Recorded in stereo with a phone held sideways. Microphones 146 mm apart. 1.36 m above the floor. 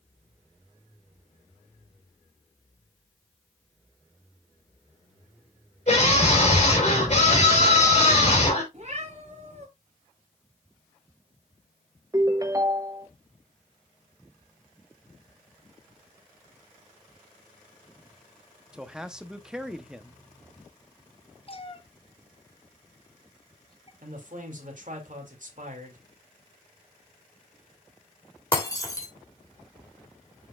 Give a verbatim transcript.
So Hassebu carried him. And the flames of the tripods expired.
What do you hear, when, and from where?
5.9 s a scream: 50° left (ahead or behind), 4.5 m
8.7 s a cat meowing: 50° right (ahead or behind), 2.5 m
12.1 s a ringtone: 25° right (ahead or behind), 0.9 m
18.7 s a man speaking: 5° right (ahead or behind), 0.8 m
21.5 s a cat meowing: 40° left (ahead or behind), 1.0 m
24.0 s a man speaking: 60° right (ahead or behind), 2 m
28.5 s breaking glass: 25° left (ahead or behind), 3 m